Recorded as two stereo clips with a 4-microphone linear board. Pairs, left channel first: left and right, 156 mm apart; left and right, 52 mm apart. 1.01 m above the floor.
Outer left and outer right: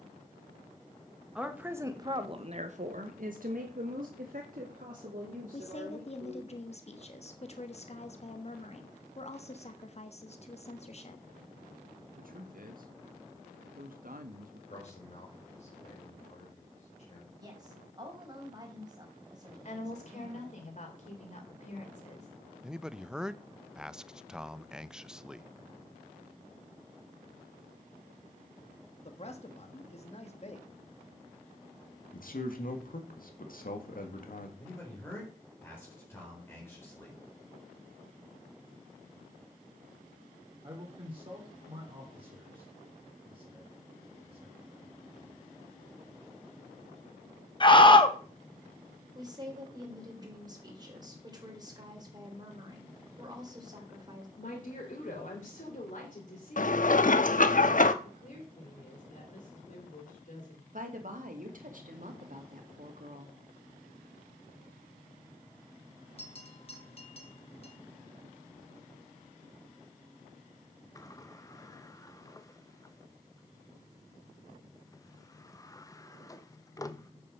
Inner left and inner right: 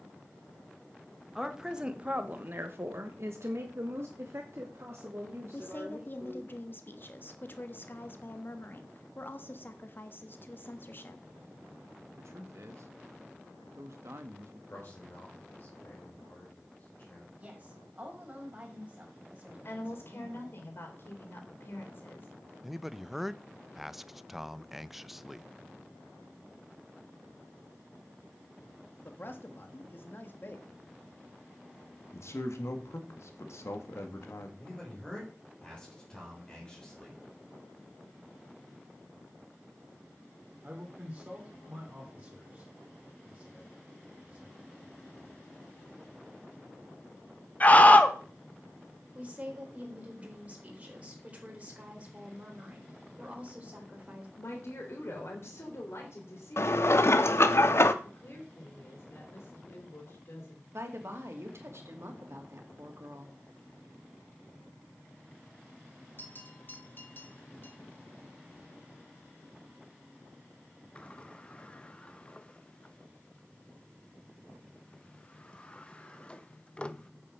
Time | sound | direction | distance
1.4 | a woman speaking | 5° right (ahead or behind) | 1.5 m
5.5 | a woman speaking | 45° left (ahead or behind) | 1.2 m
12.2 | a man speaking | 65° right (ahead or behind) | 1.6 m
14.7 | a man speaking | 40° left (ahead or behind) | 4.5 m
17.4 | a woman speaking | 25° right (ahead or behind) | 4.5 m
19.6 | a woman speaking | 50° left (ahead or behind) | 3.5 m
22.6 | a man speaking | 5° right (ahead or behind) | 0.5 m
29.0 | a man speaking | 45° left (ahead or behind) | 1.7 m
32.1 | a man speaking | 65° left (ahead or behind) | 1.8 m
34.6 | a man speaking | 15° left (ahead or behind) | 4 m
40.6 | a man speaking | 35° right (ahead or behind) | 3 m
47.6 | a scream | 30° left (ahead or behind) | 1.2 m
49.1 | a woman speaking | 25° right (ahead or behind) | 4 m
54.4 | a woman speaking | 55° left (ahead or behind) | 3 m
56.6 | dishes clattering | 60° left (ahead or behind) | 0.8 m
58.0 | a woman speaking | 55° left (ahead or behind) | 4 m
60.7 | a woman speaking | 60° right (ahead or behind) | 2.5 m
66.2 | a bell | 40° left (ahead or behind) | 1.3 m
71.0 | a sliding door | 20° left (ahead or behind) | 0.7 m